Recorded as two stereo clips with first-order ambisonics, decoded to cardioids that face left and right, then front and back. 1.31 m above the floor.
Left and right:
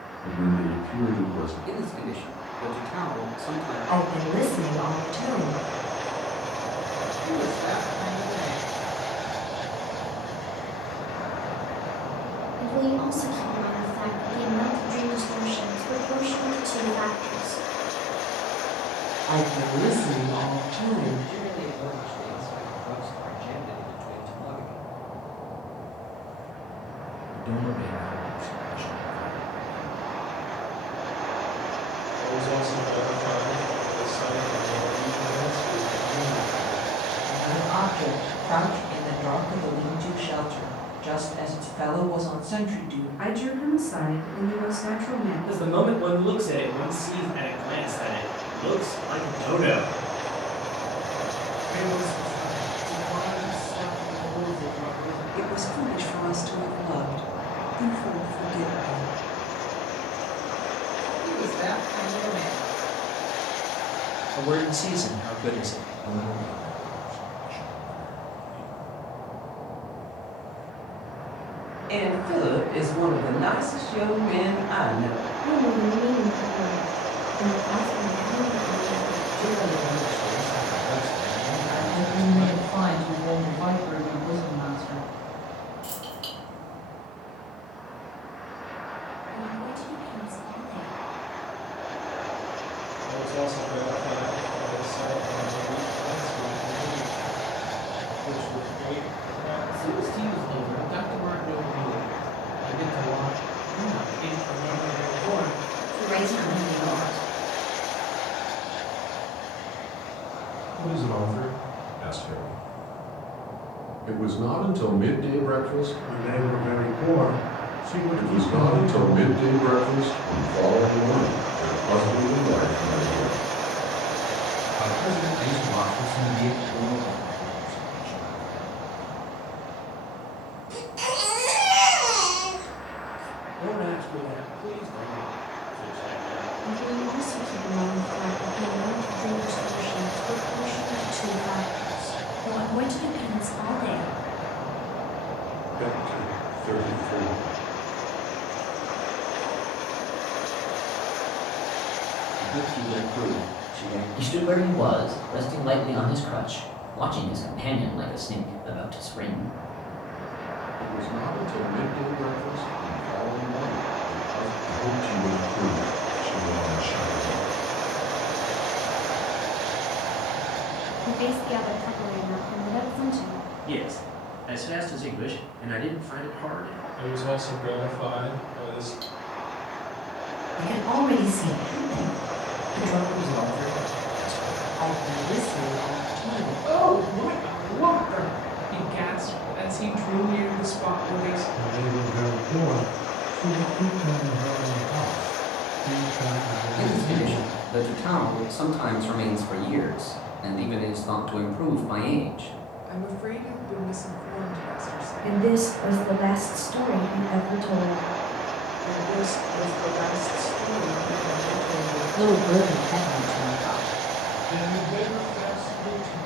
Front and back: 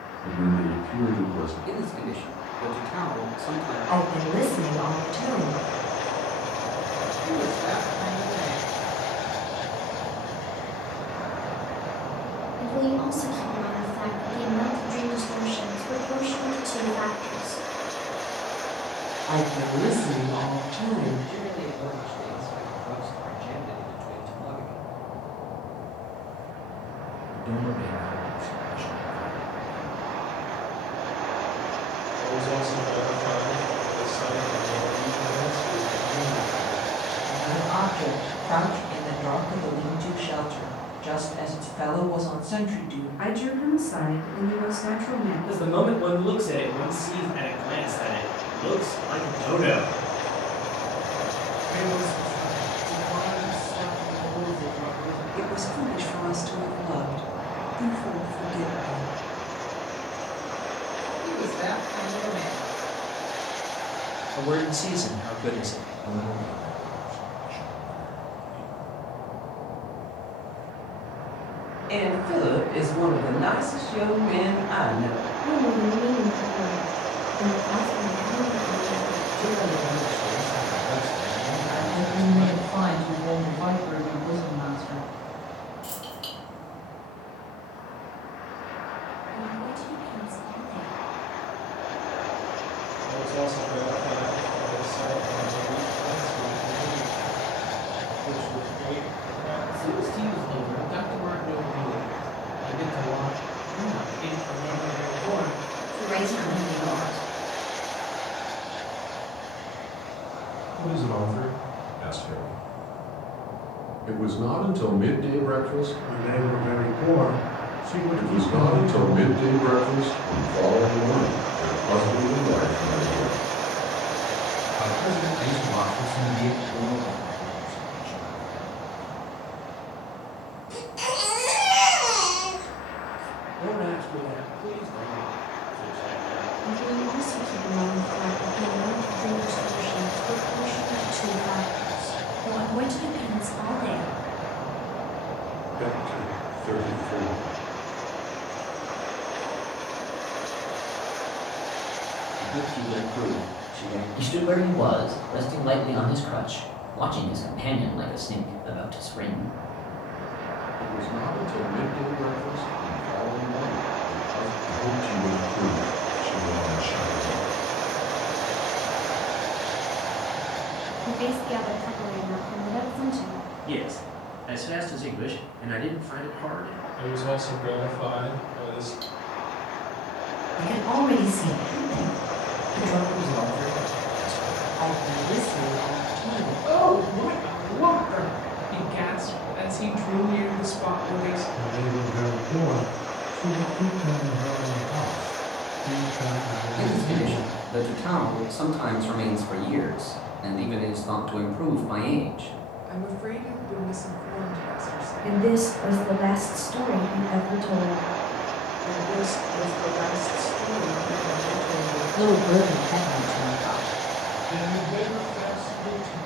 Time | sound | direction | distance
0.2 | a man speaking | 35° left | 1.1 m
1.6 | a man speaking | 135° right | 0.8 m
3.9 | a woman speaking | 105° right | 1.5 m
7.2 | a woman speaking | 85° right | 1.3 m
12.6 | a woman speaking | 70° right | 1.3 m
19.3 | a woman speaking | 110° right | 0.9 m
21.3 | a man speaking | 100° left | 0.7 m
27.3 | a man speaking | 90° left | 1.1 m
32.2 | a man speaking | 135° right | 1.1 m
37.2 | a woman speaking | 55° right | 1.6 m
43.2 | a woman speaking | 15° left | 1.0 m
45.5 | a man speaking | 65° right | 1.1 m
51.5 | a man speaking | 140° right | 1.3 m
55.4 | a woman speaking | 80° left | 0.7 m
61.2 | a woman speaking | 70° right | 1.4 m
64.4 | a man speaking | 50° left | 0.6 m
65.9 | a man speaking | 130° right | 1.5 m
71.9 | a woman speaking | 70° right | 1.8 m
75.4 | a woman speaking | 80° right | 1.0 m
79.4 | a man speaking | 85° right | 1.3 m
81.7 | a woman speaking | 105° right | 1.5 m
85.8 | keys jangling | 80° right | 1.7 m
89.3 | a woman speaking | 55° left | 1.1 m
93.1 | a man speaking | 135° left | 0.7 m
99.7 | a man speaking | 75° right | 0.7 m
104.5 | a man speaking | 80° left | 0.8 m
106.1 | a woman speaking | 70° right | 1.0 m
110.8 | a man speaking | 10° left | 1.5 m
114.1 | a man speaking | 110° right | 1.4 m
116.1 | a man speaking | 30° left | 0.7 m
118.2 | a man speaking | 60° right | 1.4 m
124.8 | a man speaking | 75° right | 1.7 m
126.6 | a man speaking | 60° right | 0.9 m
130.7 | a baby crying | 70° right | 0.8 m
133.6 | a man speaking | 75° left | 1.0 m
136.6 | a woman speaking | 25° left | 1.0 m
142.4 | a woman speaking | 120° left | 0.8 m
145.8 | a man speaking | 120° right | 0.9 m
152.4 | a man speaking | 120° right | 0.7 m
154.2 | a man speaking | 20° left | 1.1 m
160.8 | a man speaking | 35° right | 1.3 m
164.7 | a man speaking | 10° left | 1.2 m
171.1 | a woman speaking | 105° left | 0.5 m
173.7 | a man speaking | 135° right | 1.5 m
177.0 | a man speaking | 60° right | 1.7 m
179.0 | cutlery clinking | 140° right | 0.9 m
180.6 | a woman speaking | 65° right | 1.7 m
183.1 | a man speaking | 60° left | 0.6 m
184.8 | a woman speaking | 20° left | 1.4 m
186.7 | a woman speaking | 40° right | 1.3 m
191.6 | a man speaking | 90° right | 1.5 m
196.8 | a man speaking | 95° left | 1.0 m
202.9 | a woman speaking | 80° left | 0.8 m
205.2 | a woman speaking | 90° right | 1.4 m
208.8 | a woman speaking | 120° right | 0.6 m
212.2 | a woman speaking | 25° right | 0.6 m
214.5 | a man speaking | 95° right | 1.4 m